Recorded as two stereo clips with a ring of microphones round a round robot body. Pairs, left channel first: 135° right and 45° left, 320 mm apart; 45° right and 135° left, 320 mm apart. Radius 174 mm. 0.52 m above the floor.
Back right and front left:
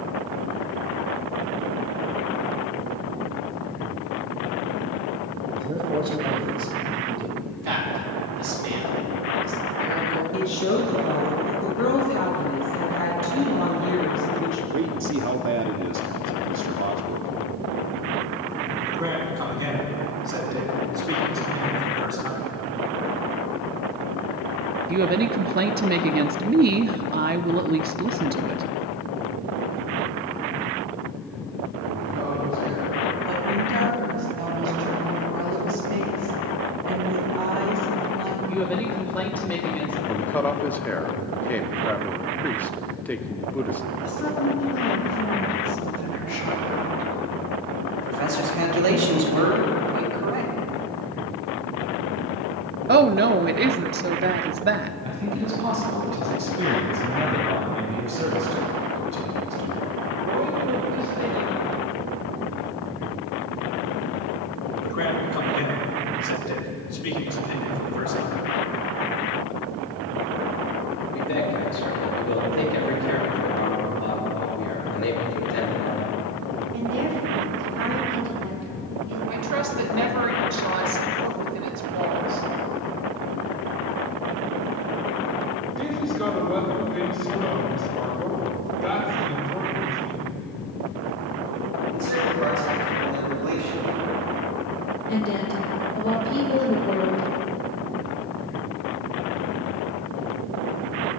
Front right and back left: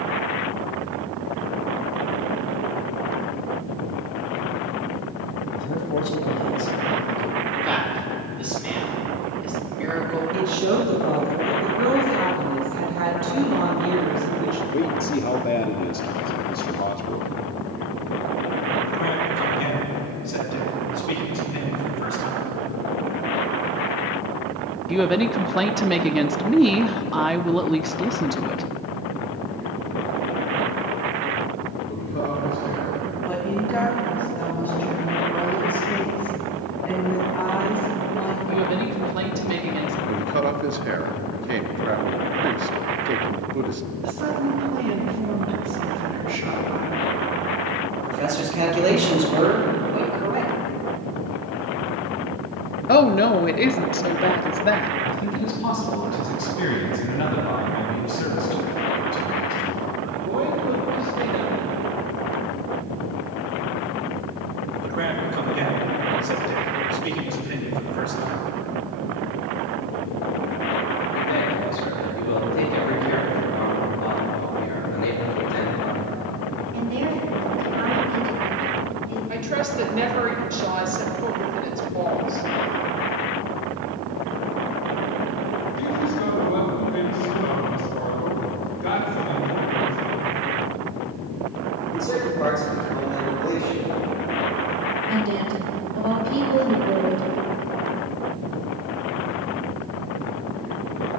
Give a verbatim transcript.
The book also contains the fact, the span, this miracle. It showed the photo of the royal families had had two long years in which. Wait and see how bad it is, Mister Bosworth. Quick, come in, said Dick, speaking to Minnie for the first time. If you have any complaint to make against me, I will at least listen to it. Composer. But in darkness thou must tremble while it was face, and with eyes like. If you have any complaint to make against. When he cut off his hair, the king, rather than the priest, had taken to Buddhism. A sudden plan formed itself in her sharp mind. The professor's calculations were quite correct. Oh no, it isn't so bad as that. I think it is possible that his experience in the Netherlot might be of service to him, continued Mister York. Going to investigate up. The Grand come again, said Dick, speaking his opinion for the first time. We beg, kind sir, that you will take every care for our poor body while we are unable to attend Parliament. And therefore the divine intellect is. I trust that never shall I set foot within its walls. Dick has got a wealth of insight on Miss Margot. That's the important thing. In certain parts we can only relation. And yet, of all people in the world,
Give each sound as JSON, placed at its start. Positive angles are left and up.
{"t": 5.6, "sound": "a man speaking", "azimuth_deg": -30, "distance_m": 3.5}
{"t": 7.5, "sound": "a man speaking", "azimuth_deg": 50, "distance_m": 6.0}
{"t": 10.3, "sound": "a woman speaking", "azimuth_deg": 175, "distance_m": 3.5}
{"t": 14.7, "sound": "a man speaking", "azimuth_deg": 5, "distance_m": 0.9}
{"t": 18.9, "sound": "a man speaking", "azimuth_deg": -35, "distance_m": 6.0}
{"t": 24.9, "sound": "a woman speaking", "azimuth_deg": 45, "distance_m": 0.7}
{"t": 31.9, "sound": "a man speaking", "azimuth_deg": 10, "distance_m": 5.0}
{"t": 33.2, "sound": "a woman speaking", "azimuth_deg": 40, "distance_m": 5.5}
{"t": 38.5, "sound": "a woman speaking", "azimuth_deg": 140, "distance_m": 2.5}
{"t": 40.1, "sound": "a man speaking", "azimuth_deg": 145, "distance_m": 1.3}
{"t": 44.0, "sound": "a woman speaking", "azimuth_deg": 175, "distance_m": 5.5}
{"t": 48.0, "sound": "a man speaking", "azimuth_deg": 65, "distance_m": 4.0}
{"t": 52.9, "sound": "a woman speaking", "azimuth_deg": 0, "distance_m": 1.0}
{"t": 55.0, "sound": "a man speaking", "azimuth_deg": -25, "distance_m": 4.0}
{"t": 60.0, "sound": "a woman speaking", "azimuth_deg": 90, "distance_m": 3.5}
{"t": 64.8, "sound": "a man speaking", "azimuth_deg": -170, "distance_m": 8.0}
{"t": 71.1, "sound": "a man speaking", "azimuth_deg": -80, "distance_m": 9.5}
{"t": 76.7, "sound": "a woman speaking", "azimuth_deg": 100, "distance_m": 7.0}
{"t": 79.3, "sound": "a woman speaking", "azimuth_deg": 70, "distance_m": 3.0}
{"t": 85.8, "sound": "a man speaking", "azimuth_deg": -45, "distance_m": 10.0}
{"t": 91.9, "sound": "a man speaking", "azimuth_deg": 35, "distance_m": 10.0}
{"t": 95.1, "sound": "a woman speaking", "azimuth_deg": 165, "distance_m": 2.5}